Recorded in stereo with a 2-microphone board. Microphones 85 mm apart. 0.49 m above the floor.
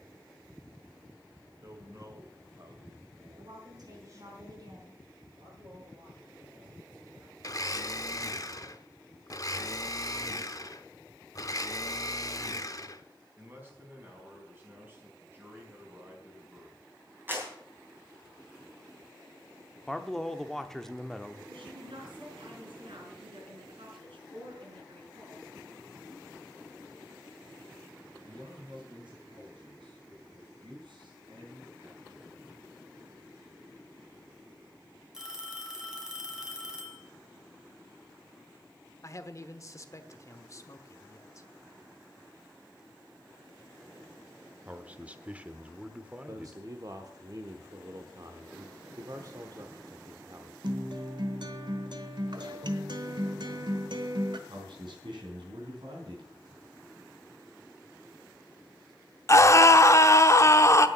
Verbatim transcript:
No, no. Welcome to the shop again. Our global one. In less than an hour, it was announced that the jury had arrived at a verdict. Far below the watchers in the meadow. They did not set eyes down either in the cottage or in the great hall. One of these apologies with use and I haven't even suspected him of smoking yet. Our suspicions were divided. But so we lost the meaning for a little time and give ourselves up to his house. Our suspicions were divided.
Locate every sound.
1.6 s a man speaking: 40° right (ahead or behind), 2 m
3.4 s a woman speaking: 50° right (ahead or behind), 4 m
5.4 s a man speaking: 85° right, 8 m
7.4 s a blender: 45° left (ahead or behind), 0.8 m
13.4 s a man speaking: 25° right (ahead or behind), 4 m
17.3 s a clap: 25° right (ahead or behind), 3 m
19.9 s a man speaking: 5° left (ahead or behind), 0.8 m
21.5 s a woman speaking: 80° right, 5.5 m
28.2 s a man speaking: 75° right (ahead or behind), 4.5 m
35.1 s a phone ringing: 5° right (ahead or behind), 2.0 m
39.0 s a man speaking: 40° left (ahead or behind), 1.0 m
44.6 s a man speaking: 15° right (ahead or behind), 1.0 m
46.3 s a man speaking: 45° right (ahead or behind), 0.9 m
50.6 s a guitar: 60° right (ahead or behind), 1.1 m
54.5 s a man speaking: 70° right (ahead or behind), 3.5 m
59.3 s a scream: 35° left (ahead or behind), 0.8 m